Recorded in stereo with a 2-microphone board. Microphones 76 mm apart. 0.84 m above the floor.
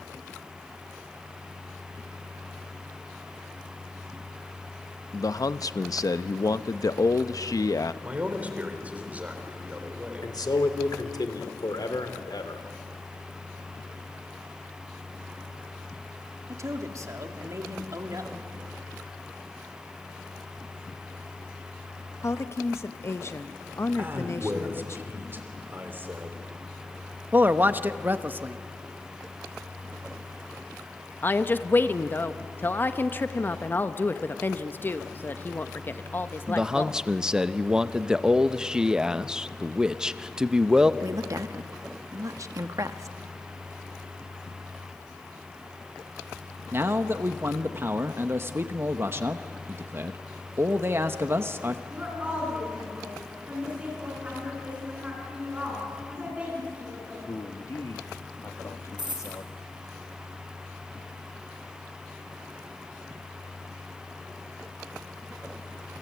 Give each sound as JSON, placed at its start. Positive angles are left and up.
{"t": 5.1, "sound": "a man speaking", "side_deg": 50, "distance_m": 0.7}
{"t": 8.0, "sound": "a man speaking", "side_deg": -20, "distance_m": 3.5}
{"t": 10.2, "sound": "a man speaking", "side_deg": 65, "distance_m": 2.0}
{"t": 16.5, "sound": "a man speaking", "side_deg": -45, "distance_m": 2.0}
{"t": 22.2, "sound": "a woman speaking", "side_deg": 35, "distance_m": 1.0}
{"t": 24.0, "sound": "a man speaking", "side_deg": -30, "distance_m": 3.0}
{"t": 27.3, "sound": "a man speaking", "side_deg": -25, "distance_m": 0.9}
{"t": 31.2, "sound": "a woman speaking", "side_deg": 30, "distance_m": 0.9}
{"t": 36.5, "sound": "a man speaking", "side_deg": -10, "distance_m": 0.6}
{"t": 41.0, "sound": "a woman speaking", "side_deg": -45, "distance_m": 1.0}
{"t": 46.7, "sound": "a man speaking", "side_deg": -30, "distance_m": 0.8}
{"t": 51.9, "sound": "a woman speaking", "side_deg": -15, "distance_m": 10.0}
{"t": 57.3, "sound": "a man speaking", "side_deg": 45, "distance_m": 1.4}
{"t": 59.0, "sound": "a dropped coin", "side_deg": -80, "distance_m": 4.5}